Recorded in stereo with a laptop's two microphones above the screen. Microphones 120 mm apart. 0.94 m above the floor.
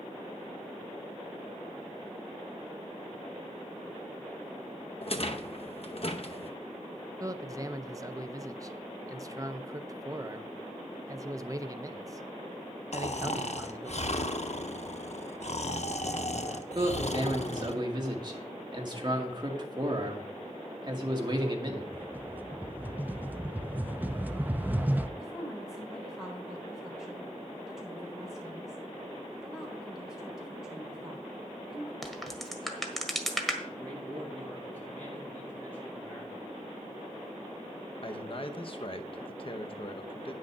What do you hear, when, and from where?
5.0 s a rattle: 50° left (ahead or behind), 0.7 m
7.2 s a man speaking: 25° right (ahead or behind), 0.6 m
12.9 s snoring: 60° left (ahead or behind), 0.7 m
16.8 s a man speaking: 35° right (ahead or behind), 2 m
21.9 s a rattle: 10° right (ahead or behind), 0.6 m
25.2 s a woman speaking: 5° right (ahead or behind), 4.5 m
32.0 s a crack: centre (ahead or behind), 1.6 m
33.7 s a man speaking: 15° left (ahead or behind), 7 m
38.0 s a man speaking: 45° left (ahead or behind), 0.8 m